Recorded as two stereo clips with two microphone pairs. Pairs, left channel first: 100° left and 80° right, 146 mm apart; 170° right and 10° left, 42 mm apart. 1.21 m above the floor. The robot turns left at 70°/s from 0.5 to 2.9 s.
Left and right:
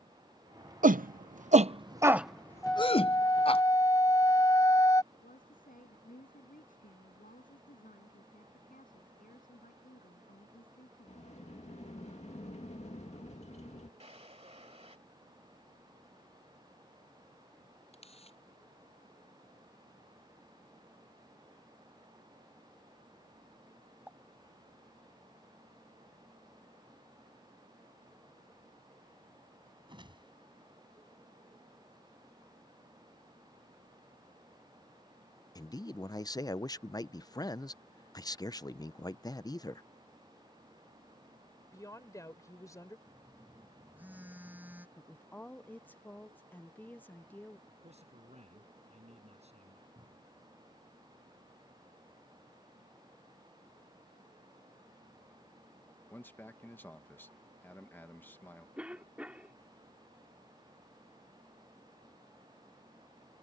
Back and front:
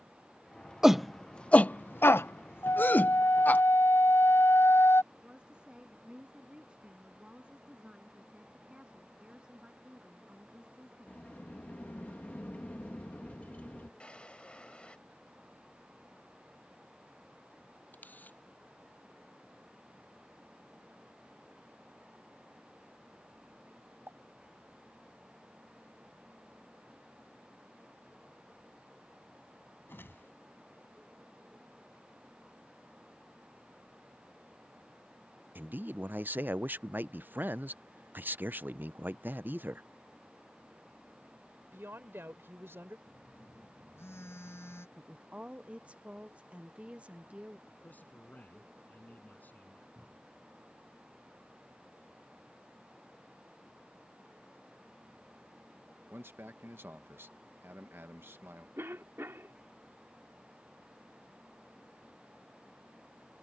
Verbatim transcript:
Indeed, when I say I wish we might be friends, I scarcely mean quite that either. Beyond doubt, he was under... But with all its faults, Anthea's idea... Christopher Wren, I need not say more. Once back in his office, Adam Adams smiled.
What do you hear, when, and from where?
0.8 s a shout: 65° right; by 3.6 s 150° left
2.6 s a flute: 175° right; by 5.0 s 165° left
5.1 s a woman speaking: 75° left
11.1 s a sliding door: 140° left
14.0 s a drawer: 115° right
17.9 s a camera shutter: 145° left
24.1 s a pop: straight ahead
29.9 s a whoosh: 140° right
35.5 s a man speaking: 40° left
41.7 s a woman speaking: 30° left
43.1 s a phone buzzing: 160° right
45.0 s a woman speaking: 30° left
47.7 s a man speaking: 125° right
50.0 s a cupboard door: 25° right
56.1 s a man speaking: 25° left
58.8 s a cough: straight ahead